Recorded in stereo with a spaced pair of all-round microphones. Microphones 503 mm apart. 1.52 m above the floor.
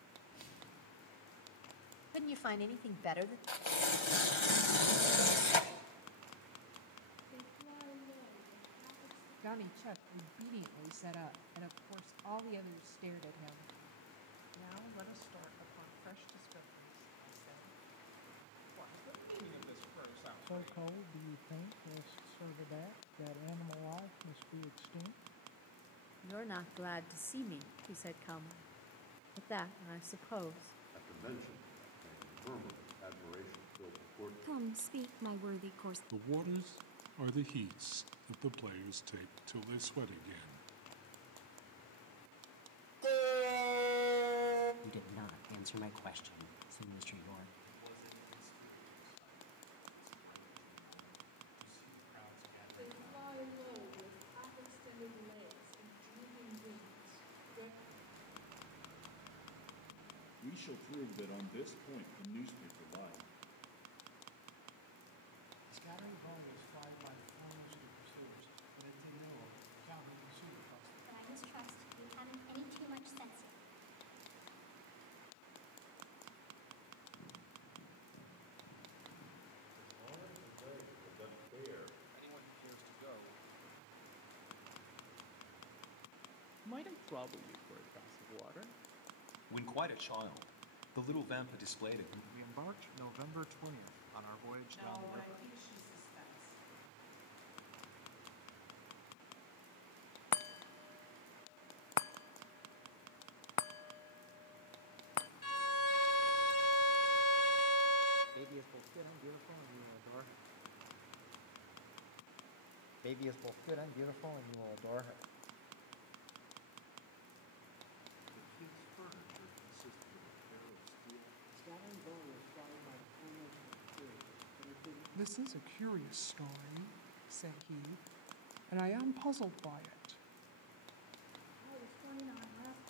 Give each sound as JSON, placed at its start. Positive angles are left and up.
{"t": 0.3, "sound": "a whoosh", "side_deg": 15, "distance_m": 4.5}
{"t": 2.1, "sound": "a woman speaking", "side_deg": 80, "distance_m": 0.9}
{"t": 3.5, "sound": "tearing paper", "side_deg": 65, "distance_m": 1.5}
{"t": 7.3, "sound": "a woman speaking", "side_deg": 15, "distance_m": 4.0}
{"t": 9.4, "sound": "a woman speaking", "side_deg": -60, "distance_m": 0.7}
{"t": 14.6, "sound": "a woman speaking", "side_deg": 60, "distance_m": 1.8}
{"t": 18.8, "sound": "a man speaking", "side_deg": -75, "distance_m": 2.5}
{"t": 20.4, "sound": "a man speaking", "side_deg": 60, "distance_m": 0.6}
{"t": 26.2, "sound": "a woman speaking", "side_deg": 5, "distance_m": 0.9}
{"t": 30.9, "sound": "a man speaking", "side_deg": 5, "distance_m": 4.5}
{"t": 34.4, "sound": "a woman speaking", "side_deg": -30, "distance_m": 0.5}
{"t": 36.1, "sound": "a man speaking", "side_deg": -50, "distance_m": 0.7}
{"t": 43.0, "sound": "a shout", "side_deg": -85, "distance_m": 1.5}
{"t": 44.8, "sound": "a woman speaking", "side_deg": 55, "distance_m": 0.9}
{"t": 47.6, "sound": "a man speaking", "side_deg": -80, "distance_m": 5.0}
{"t": 52.8, "sound": "a woman speaking", "side_deg": -10, "distance_m": 6.0}
{"t": 57.8, "sound": "a microwave", "side_deg": -85, "distance_m": 5.0}
{"t": 60.4, "sound": "a man speaking", "side_deg": 20, "distance_m": 2.5}
{"t": 65.7, "sound": "a man speaking", "side_deg": -60, "distance_m": 2.5}
{"t": 71.1, "sound": "a woman speaking", "side_deg": -70, "distance_m": 5.5}
{"t": 77.1, "sound": "tapping", "side_deg": 45, "distance_m": 9.0}
{"t": 79.8, "sound": "a man speaking", "side_deg": -10, "distance_m": 7.5}
{"t": 82.1, "sound": "a man speaking", "side_deg": -80, "distance_m": 1.9}
{"t": 86.7, "sound": "a man speaking", "side_deg": 0, "distance_m": 1.0}
{"t": 89.5, "sound": "a man speaking", "side_deg": 55, "distance_m": 1.2}
{"t": 92.3, "sound": "a man speaking", "side_deg": -40, "distance_m": 0.7}
{"t": 94.7, "sound": "a woman speaking", "side_deg": 50, "distance_m": 10.0}
{"t": 100.3, "sound": "a chime", "side_deg": 75, "distance_m": 0.6}
{"t": 105.4, "sound": "a violin", "side_deg": -35, "distance_m": 2.5}
{"t": 108.3, "sound": "a man speaking", "side_deg": -35, "distance_m": 0.8}
{"t": 113.0, "sound": "a man speaking", "side_deg": 65, "distance_m": 1.0}
{"t": 118.3, "sound": "a man speaking", "side_deg": 35, "distance_m": 2.5}
{"t": 121.5, "sound": "a man speaking", "side_deg": 5, "distance_m": 3.0}
{"t": 125.2, "sound": "a woman speaking", "side_deg": -60, "distance_m": 0.8}
{"t": 131.6, "sound": "a woman speaking", "side_deg": -20, "distance_m": 2.5}